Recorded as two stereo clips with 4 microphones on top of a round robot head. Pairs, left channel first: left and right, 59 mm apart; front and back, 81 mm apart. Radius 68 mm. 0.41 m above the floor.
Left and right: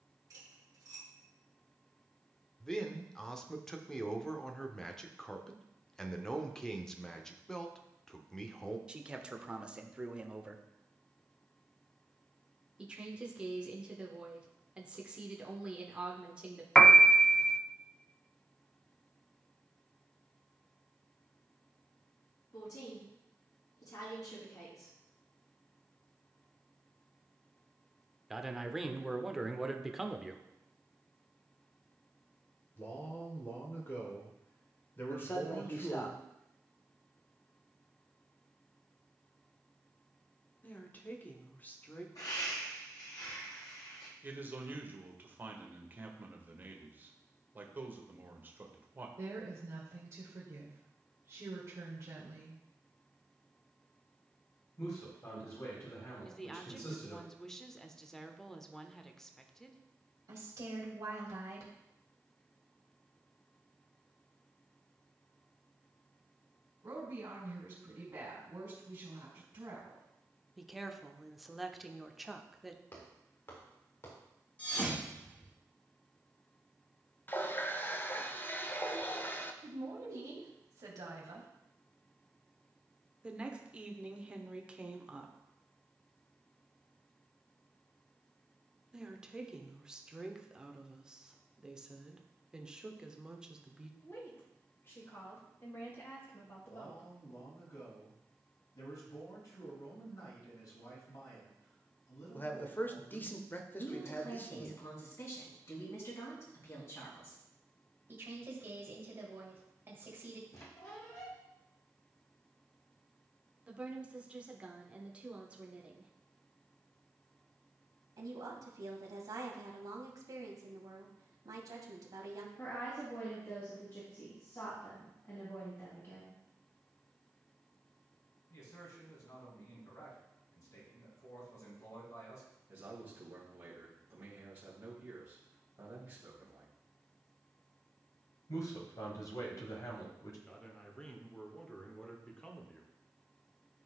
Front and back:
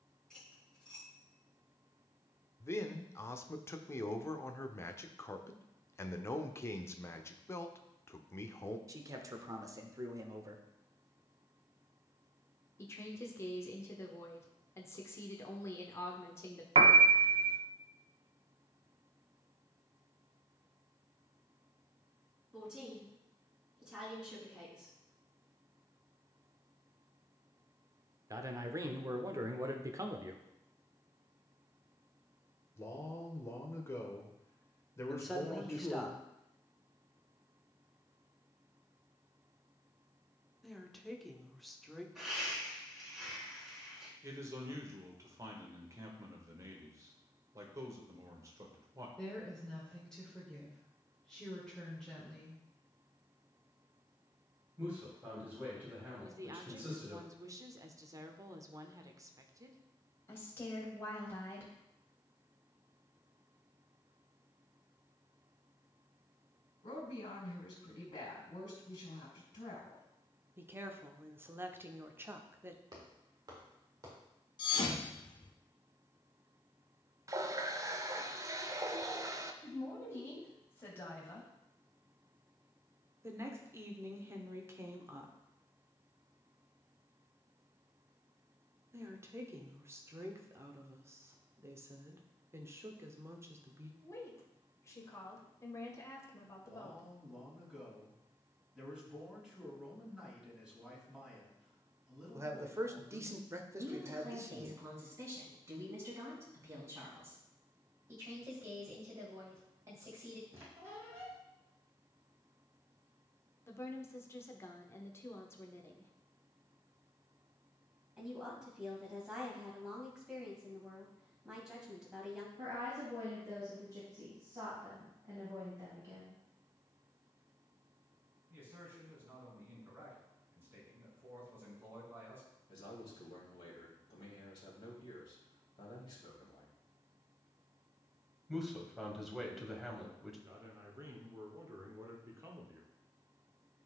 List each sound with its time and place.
0.3 s cutlery clinking: 80° right, 3 m
2.6 s a man speaking: 20° left, 0.8 m
8.9 s a man speaking: 155° right, 1.0 m
12.8 s a woman speaking: 25° right, 1.2 m
16.8 s a piano: 170° left, 0.7 m
22.5 s a woman speaking: 100° left, 4.5 m
28.3 s a man speaking: 170° right, 0.9 m
32.8 s a man speaking: 45° left, 1.7 m
35.1 s a man speaking: 90° left, 1.3 m
40.6 s a woman speaking: 90° left, 1.2 m
42.1 s laughter: 95° left, 4.5 m
44.2 s a man speaking: 135° right, 1.6 m
49.2 s a woman speaking: 80° right, 1.6 m
54.8 s a man speaking: 115° left, 3.5 m
56.2 s a woman speaking: 170° left, 1.0 m
60.3 s a woman speaking: 60° right, 2.5 m
66.8 s a woman speaking: 30° right, 4 m
70.6 s a woman speaking: 175° right, 0.8 m
72.9 s footsteps: 135° left, 3.5 m; by 74.2 s 130° left, 5 m
74.6 s a thud: 20° left, 1.9 m
77.3 s a running tap: 140° left, 0.8 m
79.6 s a woman speaking: 65° right, 2.5 m
83.2 s a woman speaking: 150° right, 1.3 m
88.9 s a woman speaking: 160° right, 1.2 m
94.0 s a woman speaking: 45° left, 2 m
96.7 s a man speaking: 100° left, 4 m
102.3 s a man speaking: 135° left, 1.2 m
103.7 s a woman speaking: 125° left, 3.5 m
108.1 s a woman speaking: 130° right, 2.5 m
110.5 s a squeak: 120° left, 4 m
113.7 s a woman speaking: 30° right, 1.2 m
118.2 s a woman speaking: 100° right, 2 m
122.6 s a woman speaking: 135° left, 3 m
128.5 s a man speaking: 115° left, 4 m
132.7 s a man speaking: 35° right, 3 m
138.5 s a man speaking: 90° left, 2 m
140.5 s a man speaking: 155° left, 1.4 m